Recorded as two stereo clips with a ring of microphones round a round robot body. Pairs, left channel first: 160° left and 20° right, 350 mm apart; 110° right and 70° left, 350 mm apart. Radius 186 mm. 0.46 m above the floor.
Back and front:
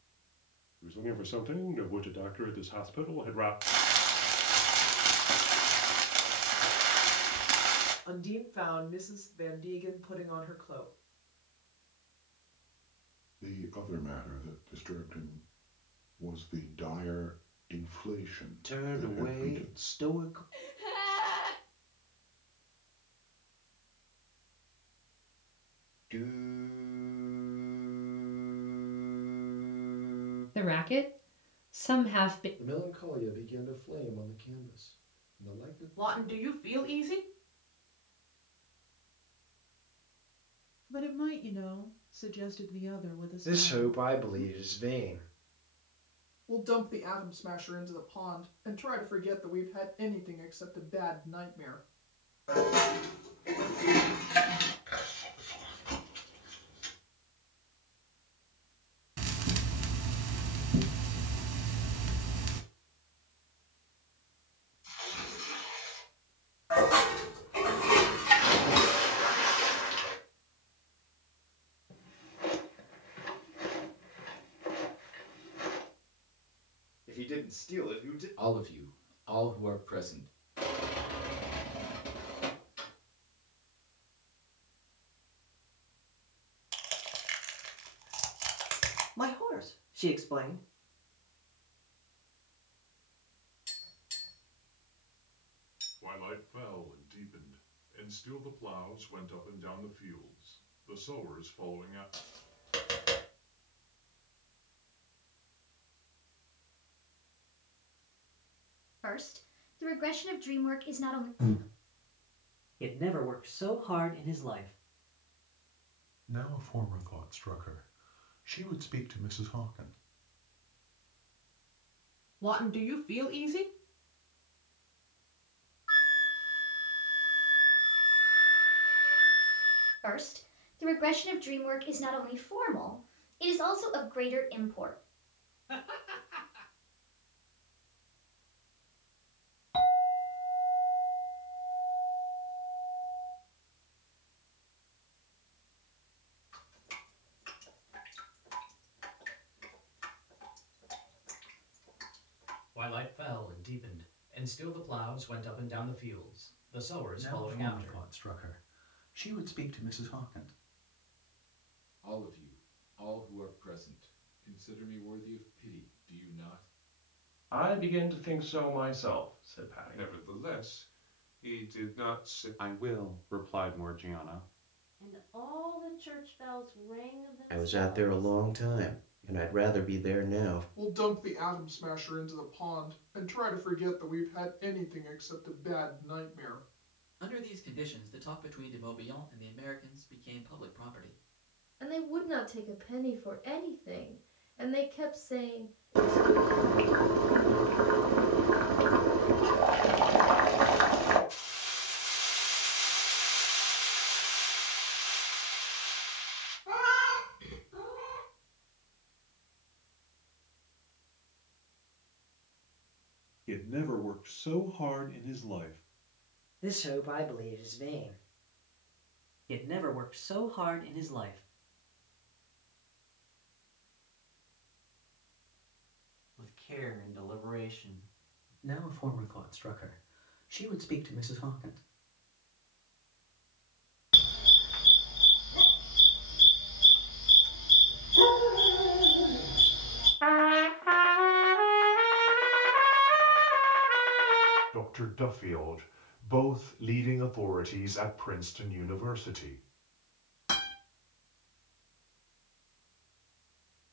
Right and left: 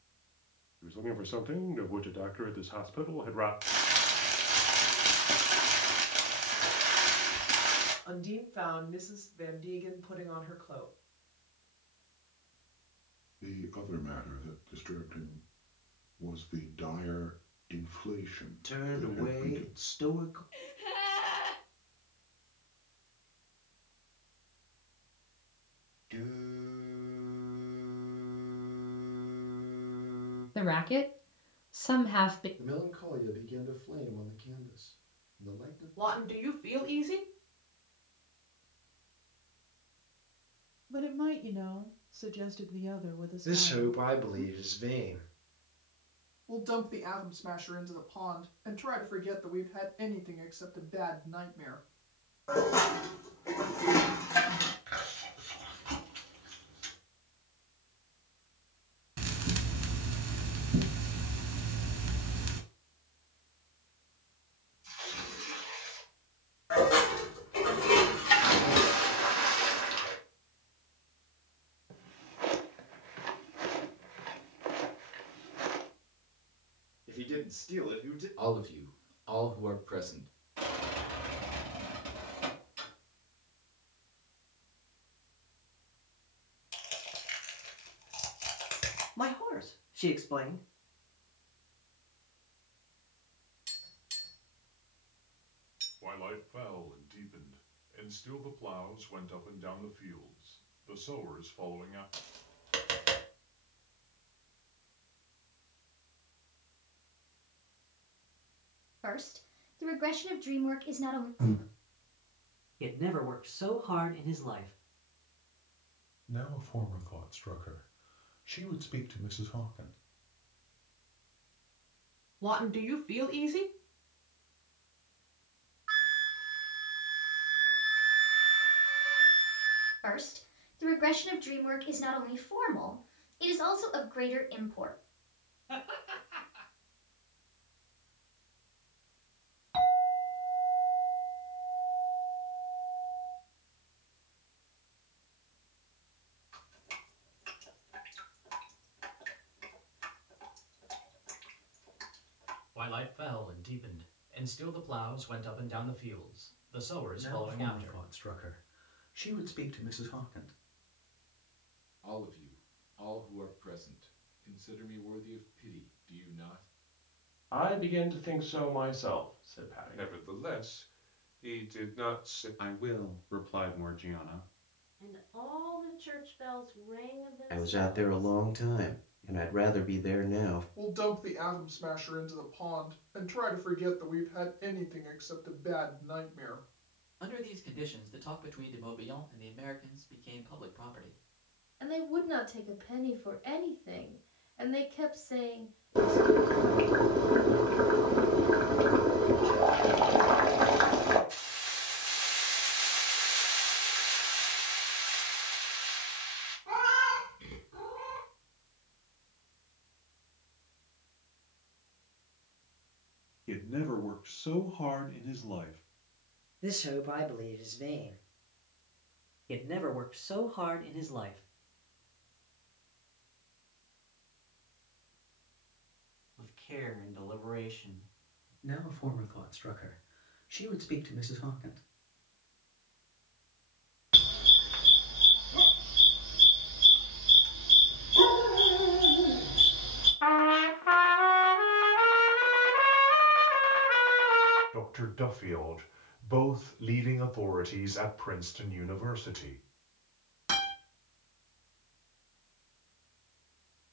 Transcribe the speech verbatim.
He was looking for something of which a doctor at this hospital had robbed. Undine found Missus Van Degen putting on her cloak. The other matter that disturbed him was the dire inflation. Turned away, stoical. The racket? Some have been. The melancholia began to flame on the canvas. And the light that... Lawton, do you feel easy? But it might, you know, suggested the other with a smile. This hope, I believe, is vain. We'll dump the atom smasher into the pond and try to forget that we've had anything except a bad nightmare. If he didn't steal it, who did? All of you, all who are present. My horse, she explained. Twilight fell and deepened, and still the plows went up and down the fields, the sowers following up. First, the regression of dream work is not only... It never worked so hard in his life. Now a former thought struck her. She would speak to Missus Hawken. Lawton, do you feel easy? First, the regression of dream work is not only formal, it is also of greater import. Twilight fell and deepened, and still the plows went up and down the fields, the sowers now following after. Now thought struck her. She would speak to Missus Hawken. All of you, all who are present, consider me worthy of pity, do you not? I begin to think so myself, said Paddington. Nevertheless, he did not say... I will, replied Morgiana. And all the church bells rang of themselves. I was out there a long time. And I'd rather be there now. We'll dump the atom smasher into the pond and try to forget that we've had anything except a bad nightmare. Under these conditions, the talk between de Maubillon and the Americans became public property. And they would not take a penny for anything. And they kept saying... It never worked so hard in his life. This hope, I believe, is vain. It never worked so hard in his life. With care and deliberation. Now a former thought struck her. She would speak to Missus Hawken. Doctor Duffield, both leading authorities at Princeton University.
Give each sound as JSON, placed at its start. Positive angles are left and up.
{"t": 0.8, "sound": "a man speaking", "azimuth_deg": 170, "distance_m": 0.7}
{"t": 3.6, "sound": "crumpling", "azimuth_deg": 0, "distance_m": 0.7}
{"t": 8.1, "sound": "a woman speaking", "azimuth_deg": 130, "distance_m": 2.0}
{"t": 13.4, "sound": "a man speaking", "azimuth_deg": -155, "distance_m": 1.1}
{"t": 18.6, "sound": "a woman speaking", "azimuth_deg": -140, "distance_m": 0.8}
{"t": 20.5, "sound": "a gasp", "azimuth_deg": -145, "distance_m": 0.6}
{"t": 26.1, "sound": "singing", "azimuth_deg": 95, "distance_m": 2.5}
{"t": 30.6, "sound": "a woman speaking", "azimuth_deg": -170, "distance_m": 0.7}
{"t": 32.6, "sound": "a man speaking", "azimuth_deg": 120, "distance_m": 3.0}
{"t": 36.0, "sound": "a woman speaking", "azimuth_deg": 120, "distance_m": 1.9}
{"t": 40.9, "sound": "a woman speaking", "azimuth_deg": 140, "distance_m": 0.8}
{"t": 43.5, "sound": "a man speaking", "azimuth_deg": 60, "distance_m": 0.9}
{"t": 46.5, "sound": "a woman speaking", "azimuth_deg": 105, "distance_m": 2.5}
{"t": 52.5, "sound": "dishes clattering", "azimuth_deg": 175, "distance_m": 0.6}
{"t": 54.9, "sound": "chewing", "azimuth_deg": 115, "distance_m": 1.6}
{"t": 59.2, "sound": "a thud", "azimuth_deg": 25, "distance_m": 0.7}
{"t": 64.8, "sound": "tearing paper", "azimuth_deg": 135, "distance_m": 1.6}
{"t": 66.7, "sound": "dishes clattering", "azimuth_deg": -160, "distance_m": 1.0}
{"t": 68.3, "sound": "a splash", "azimuth_deg": 90, "distance_m": 1.3}
{"t": 71.9, "sound": "a drawer", "azimuth_deg": 90, "distance_m": 0.6}
{"t": 77.1, "sound": "a man speaking", "azimuth_deg": 120, "distance_m": 1.3}
{"t": 78.4, "sound": "a man speaking", "azimuth_deg": 120, "distance_m": 1.6}
{"t": 80.6, "sound": "a rattle", "azimuth_deg": 90, "distance_m": 2.5}
{"t": 86.7, "sound": "crushing", "azimuth_deg": -45, "distance_m": 0.8}
{"t": 89.2, "sound": "a man speaking", "azimuth_deg": -135, "distance_m": 0.8}
{"t": 93.7, "sound": "tapping", "azimuth_deg": 115, "distance_m": 2.0}
{"t": 96.0, "sound": "a man speaking", "azimuth_deg": 115, "distance_m": 2.0}
{"t": 102.1, "sound": "tapping", "azimuth_deg": 80, "distance_m": 0.8}
{"t": 109.0, "sound": "a woman speaking", "azimuth_deg": 140, "distance_m": 0.9}
{"t": 111.4, "sound": "breathing", "azimuth_deg": 105, "distance_m": 2.5}
{"t": 112.8, "sound": "a man speaking", "azimuth_deg": 75, "distance_m": 1.6}
{"t": 116.3, "sound": "a man speaking", "azimuth_deg": -45, "distance_m": 0.9}
{"t": 122.4, "sound": "a woman speaking", "azimuth_deg": 85, "distance_m": 2.5}
{"t": 125.9, "sound": "a flute", "azimuth_deg": 95, "distance_m": 0.6}
{"t": 130.0, "sound": "a woman speaking", "azimuth_deg": -140, "distance_m": 1.5}
{"t": 135.7, "sound": "laughter", "azimuth_deg": 135, "distance_m": 2.0}
{"t": 139.7, "sound": "a clink", "azimuth_deg": 85, "distance_m": 1.9}
{"t": 146.5, "sound": "dripping", "azimuth_deg": 100, "distance_m": 2.5}
{"t": 152.8, "sound": "a man speaking", "azimuth_deg": 100, "distance_m": 2.0}
{"t": 157.2, "sound": "a man speaking", "azimuth_deg": -160, "distance_m": 1.1}
{"t": 162.0, "sound": "a man speaking", "azimuth_deg": 120, "distance_m": 2.5}
{"t": 167.5, "sound": "a woman speaking", "azimuth_deg": 175, "distance_m": 1.3}
{"t": 169.9, "sound": "a man speaking", "azimuth_deg": 160, "distance_m": 1.2}
{"t": 172.6, "sound": "a man speaking", "azimuth_deg": -105, "distance_m": 0.8}
{"t": 175.0, "sound": "a woman speaking", "azimuth_deg": 75, "distance_m": 1.4}
{"t": 177.5, "sound": "a man speaking", "azimuth_deg": -65, "distance_m": 0.8}
{"t": 180.8, "sound": "a woman speaking", "azimuth_deg": 150, "distance_m": 1.4}
{"t": 187.2, "sound": "a man speaking", "azimuth_deg": 170, "distance_m": 1.5}
{"t": 191.8, "sound": "a woman speaking", "azimuth_deg": 105, "distance_m": 2.5}
{"t": 195.9, "sound": "boiling", "azimuth_deg": -10, "distance_m": 0.6}
{"t": 201.3, "sound": "keys jangling", "azimuth_deg": 115, "distance_m": 1.6}
{"t": 206.7, "sound": "a cat meowing", "azimuth_deg": 100, "distance_m": 1.6}
{"t": 213.5, "sound": "a man speaking", "azimuth_deg": -160, "distance_m": 0.7}
{"t": 216.6, "sound": "a man speaking", "azimuth_deg": 80, "distance_m": 0.8}
{"t": 219.5, "sound": "a man speaking", "azimuth_deg": -20, "distance_m": 0.8}
{"t": 226.4, "sound": "a man speaking", "azimuth_deg": 95, "distance_m": 2.0}
{"t": 228.6, "sound": "a man speaking", "azimuth_deg": -135, "distance_m": 1.5}
{"t": 234.1, "sound": "a dog barking", "azimuth_deg": 100, "distance_m": 1.7}
{"t": 240.2, "sound": "a trumpet", "azimuth_deg": -120, "distance_m": 0.7}
{"t": 244.7, "sound": "a man speaking", "azimuth_deg": 120, "distance_m": 2.0}
{"t": 250.5, "sound": "a guitar", "azimuth_deg": 110, "distance_m": 2.5}